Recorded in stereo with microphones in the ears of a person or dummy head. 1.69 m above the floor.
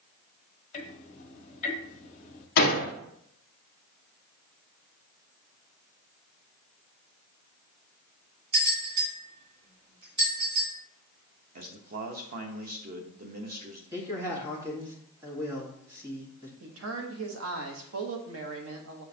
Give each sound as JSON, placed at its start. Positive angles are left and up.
{"t": 0.7, "sound": "ticking", "side_deg": 50, "distance_m": 1.4}
{"t": 2.6, "sound": "a gunshot", "side_deg": 60, "distance_m": 1.3}
{"t": 8.5, "sound": "a bell", "side_deg": -60, "distance_m": 3.0}
{"t": 11.6, "sound": "a man speaking", "side_deg": -55, "distance_m": 0.9}
{"t": 13.9, "sound": "a man speaking", "side_deg": -10, "distance_m": 1.6}
{"t": 16.6, "sound": "a woman speaking", "side_deg": -80, "distance_m": 1.0}